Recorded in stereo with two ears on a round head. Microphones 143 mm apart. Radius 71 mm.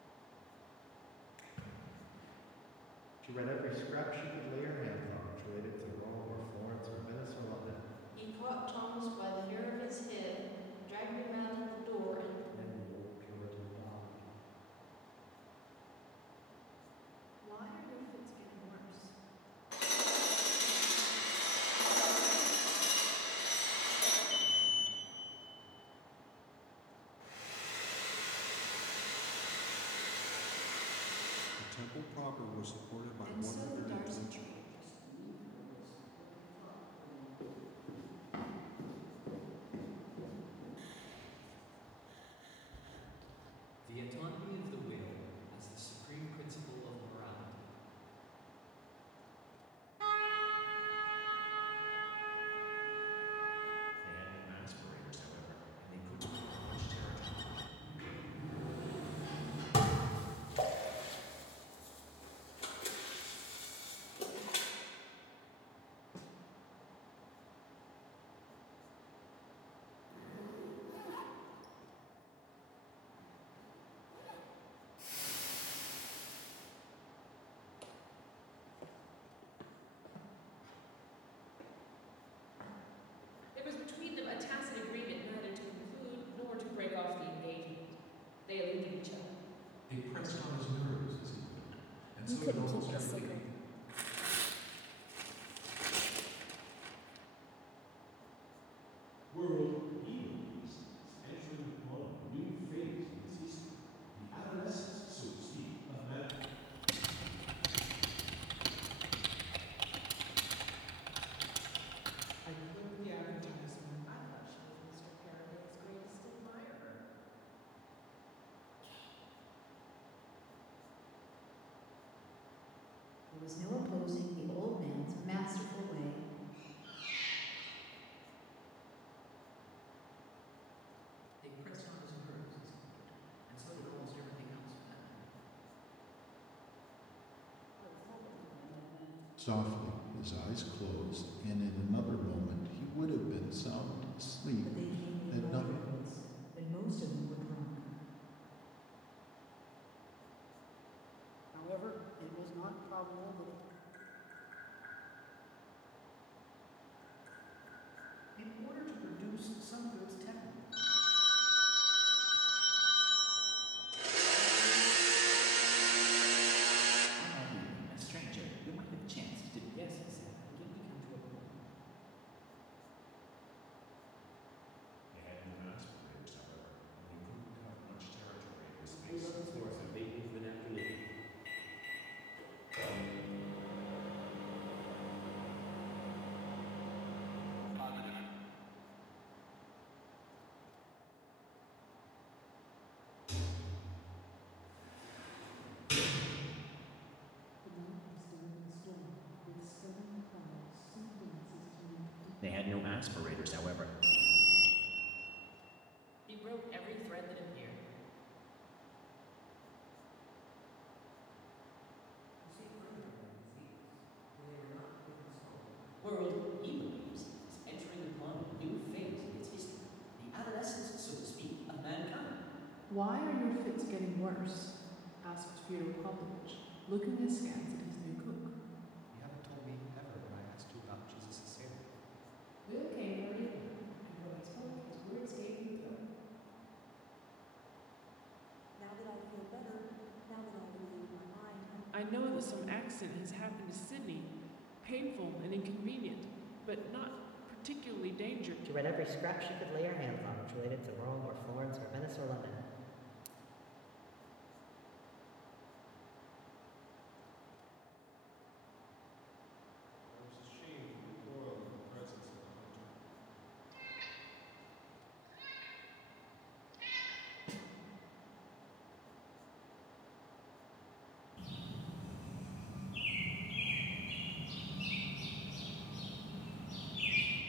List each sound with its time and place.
1.4 s a splash: 60° left (ahead or behind), 2.5 m
3.2 s a man speaking: 55° left (ahead or behind), 2.0 m
8.2 s a woman speaking: 50° left (ahead or behind), 2.5 m
12.5 s a man speaking: 65° left (ahead or behind), 3.5 m
17.4 s a woman speaking: 20° left (ahead or behind), 3 m
19.7 s hammering: 75° left (ahead or behind), 2.0 m
24.3 s an alarm: 45° left (ahead or behind), 1.1 m
27.2 s a hair dryer: 65° left (ahead or behind), 2.5 m
31.6 s a man speaking: 45° left (ahead or behind), 1.1 m
33.2 s a woman speaking: 60° right (ahead or behind), 1.7 m
34.7 s a man speaking: 70° left (ahead or behind), 5 m
37.4 s running footsteps: 75° left (ahead or behind), 3.5 m; by 40.7 s 70° left (ahead or behind), 5.5 m
40.8 s whispering: 40° right (ahead or behind), 1.2 m
43.8 s a man speaking: 30° left (ahead or behind), 1.8 m
50.0 s a trumpet: 35° right (ahead or behind), 0.8 m
54.0 s a man speaking: 70° left (ahead or behind), 3 m
56.2 s a bird: 25° left (ahead or behind), 0.7 m
57.8 s a sliding door: 75° left (ahead or behind), 4 m
59.7 s dishes clattering: 40° left (ahead or behind), 1.2 m
66.2 s a snare drum: 20° left (ahead or behind), 1.0 m
70.1 s a zipper: 25° left (ahead or behind), 1.2 m
75.0 s frying: 65° left (ahead or behind), 2.5 m
77.8 s footsteps: 5° left (ahead or behind), 1.2 m; by 83.5 s 45° left (ahead or behind), 4.5 m
83.5 s a woman speaking: 50° left (ahead or behind), 2.5 m
89.9 s a woman speaking: 45° left (ahead or behind), 4 m
92.3 s a woman speaking: 20° left (ahead or behind), 0.6 m
93.9 s tearing paper: 15° right (ahead or behind), 0.6 m
99.3 s a man speaking: 25° left (ahead or behind), 3.5 m
106.3 s typing on a keyboard: 25° right (ahead or behind), 0.7 m
112.5 s a woman speaking: 50° left (ahead or behind), 2.5 m
114.1 s a woman speaking: 70° left (ahead or behind), 3 m
118.8 s whispering: 15° left (ahead or behind), 0.9 m
123.3 s a woman speaking: 25° left (ahead or behind), 2 m
126.5 s a squeak: 25° left (ahead or behind), 4.5 m
131.4 s a woman speaking: 65° left (ahead or behind), 4.5 m
137.8 s a man speaking: 15° left (ahead or behind), 1.4 m
139.4 s a man speaking: 50° left (ahead or behind), 1.4 m
144.6 s a woman speaking: 15° left (ahead or behind), 1.8 m
151.5 s a man speaking: 35° left (ahead or behind), 0.9 m
153.7 s tapping: 35° left (ahead or behind), 3.5 m
158.4 s a man speaking: 60° left (ahead or behind), 3.5 m
160.7 s a phone ringing: 35° left (ahead or behind), 2 m
163.9 s a blender: 40° right (ahead or behind), 1.1 m
167.2 s a man speaking: centre (ahead or behind), 1.5 m
169.7 s a man speaking: 30° left (ahead or behind), 2.5 m
175.1 s a man speaking: 40° left (ahead or behind), 4 m
178.9 s a man speaking: 10° left (ahead or behind), 2 m
180.8 s a microwave: 65° left (ahead or behind), 4 m
187.8 s a man speaking: 20° right (ahead or behind), 1.1 m
193.3 s a rattle: 40° left (ahead or behind), 3.5 m
197.6 s a woman speaking: 45° left (ahead or behind), 1.1 m
202.4 s a man speaking: 10° right (ahead or behind), 0.9 m
204.0 s an alarm: 25° right (ahead or behind), 1.1 m
206.3 s a man speaking: 15° left (ahead or behind), 2 m
212.4 s a man speaking: 75° left (ahead or behind), 3.5 m
216.0 s a man speaking: 30° left (ahead or behind), 3.5 m
222.9 s a woman speaking: 10° right (ahead or behind), 1.3 m
229.1 s a man speaking: 55° right (ahead or behind), 1.8 m
232.7 s a woman speaking: 30° left (ahead or behind), 3 m
238.8 s a woman speaking: 20° left (ahead or behind), 1.8 m
241.9 s a woman speaking: 55° right (ahead or behind), 1.0 m
248.7 s a man speaking: 35° right (ahead or behind), 1.4 m
253.2 s scissors: 60° right (ahead or behind), 0.6 m
260.1 s a man speaking: 40° left (ahead or behind), 2.5 m
263.7 s a cat meowing: 15° right (ahead or behind), 1.8 m
267.5 s a snare drum: 45° right (ahead or behind), 1.1 m
271.4 s a bird: 45° left (ahead or behind), 2.0 m